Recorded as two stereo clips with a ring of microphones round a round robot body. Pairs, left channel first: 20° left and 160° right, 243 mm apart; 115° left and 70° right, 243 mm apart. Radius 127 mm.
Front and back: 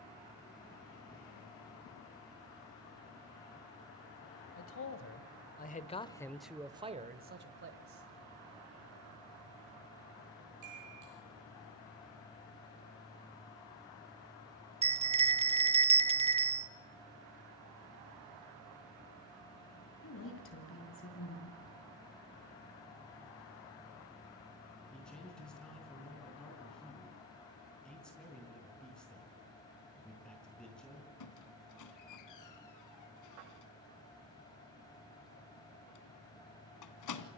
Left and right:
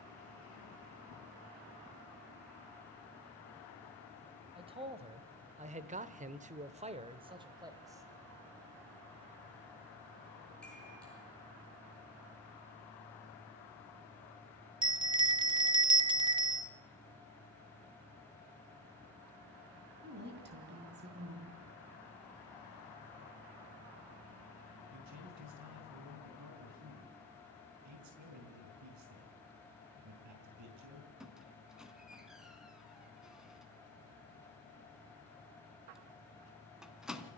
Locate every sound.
4.5 s a man speaking: straight ahead, 1.7 m; by 8.1 s 145° right, 1.5 m
10.6 s a chime: 160° right, 7 m
14.8 s a bell: 120° right, 1.0 m
20.0 s a woman speaking: 15° right, 5 m
24.9 s a man speaking: 65° right, 4.5 m
31.2 s a squeak: 20° left, 1.5 m